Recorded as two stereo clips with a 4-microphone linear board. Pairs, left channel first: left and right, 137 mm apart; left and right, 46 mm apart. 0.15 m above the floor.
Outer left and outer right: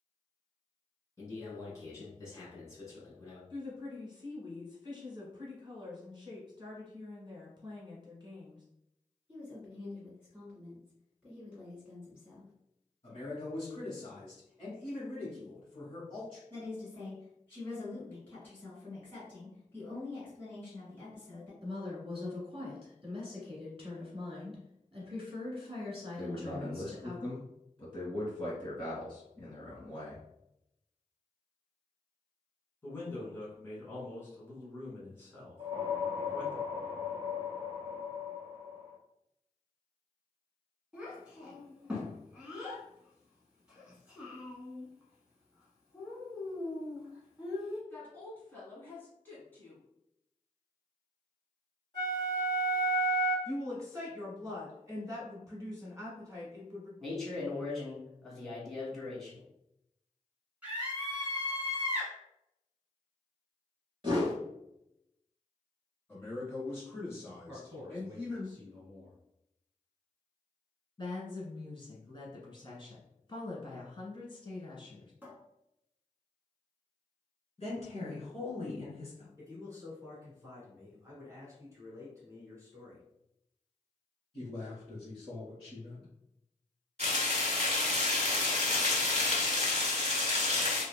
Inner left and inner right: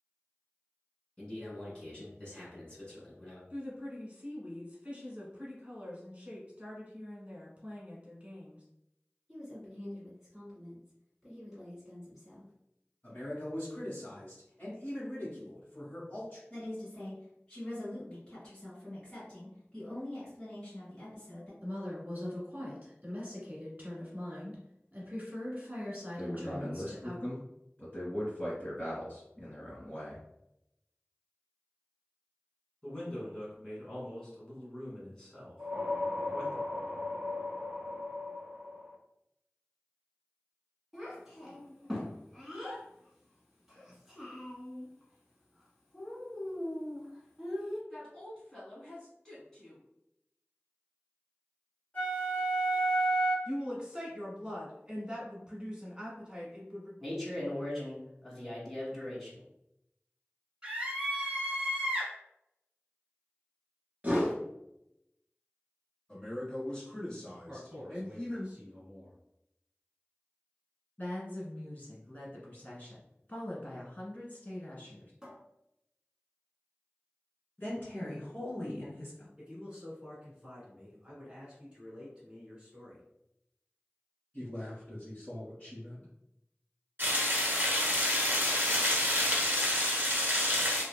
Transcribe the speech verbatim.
Indeed, on one occasion, this happened in Switzerland when I Through the pretty seaweeds, fishes of pretty colors and shapes darted here and there, playing at their games. He was open-handed with his compliments, but he would lay his guns himself. America was criticized and even ridiculed for her ultra... That is to say, she resolutely kept herself from accepting the only explanation of the episode that... The mother was of a quiet, domesticated turn of mind, and preferred fireside enjoyments to... They would not enlist with them, but they would fight their battles in their own way. The window nook made almost a little room in itself. Quite the... That old fellow has duped you. You will excite your blood, and that would produce an appetite it would... Nature and origin of the idea of duration. America was criticized, and even see no more. Bands of music led the procession, followed by a hundred state ushers. Then Terry, wholly in his... If you will so far confide in me, I would ask you to relate to me your story. He laughed as he saw what she meant.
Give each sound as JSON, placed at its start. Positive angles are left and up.
{"t": 1.2, "sound": "a man speaking", "side_deg": 25, "distance_m": 1.5}
{"t": 3.5, "sound": "a woman speaking", "side_deg": -35, "distance_m": 1.3}
{"t": 9.3, "sound": "a woman speaking", "side_deg": -10, "distance_m": 1.4}
{"t": 13.0, "sound": "a man speaking", "side_deg": 40, "distance_m": 1.8}
{"t": 16.5, "sound": "a woman speaking", "side_deg": 15, "distance_m": 2.0}
{"t": 21.6, "sound": "a woman speaking", "side_deg": -40, "distance_m": 1.3}
{"t": 26.2, "sound": "a man speaking", "side_deg": 35, "distance_m": 1.9}
{"t": 32.8, "sound": "a man speaking", "side_deg": 15, "distance_m": 1.2}
{"t": 35.6, "sound": "a whoosh", "side_deg": -35, "distance_m": 0.8}
{"t": 40.9, "sound": "a child speaking", "side_deg": -5, "distance_m": 0.7}
{"t": 47.9, "sound": "a woman speaking", "side_deg": 15, "distance_m": 1.7}
{"t": 51.9, "sound": "a flute", "side_deg": 35, "distance_m": 1.8}
{"t": 53.5, "sound": "a woman speaking", "side_deg": -20, "distance_m": 1.1}
{"t": 57.0, "sound": "a man speaking", "side_deg": 5, "distance_m": 1.1}
{"t": 60.6, "sound": "a scream", "side_deg": -10, "distance_m": 1.4}
{"t": 64.0, "sound": "a whoosh", "side_deg": -35, "distance_m": 1.0}
{"t": 66.1, "sound": "a man speaking", "side_deg": 20, "distance_m": 1.8}
{"t": 67.5, "sound": "a man speaking", "side_deg": -20, "distance_m": 1.4}
{"t": 71.0, "sound": "a woman speaking", "side_deg": 35, "distance_m": 1.3}
{"t": 75.2, "sound": "a cupboard door", "side_deg": -15, "distance_m": 0.7}
{"t": 77.6, "sound": "a woman speaking", "side_deg": 50, "distance_m": 2.0}
{"t": 79.4, "sound": "a man speaking", "side_deg": -25, "distance_m": 1.4}
{"t": 84.3, "sound": "a man speaking", "side_deg": 35, "distance_m": 2.0}
{"t": 87.0, "sound": "frying", "side_deg": -50, "distance_m": 1.0}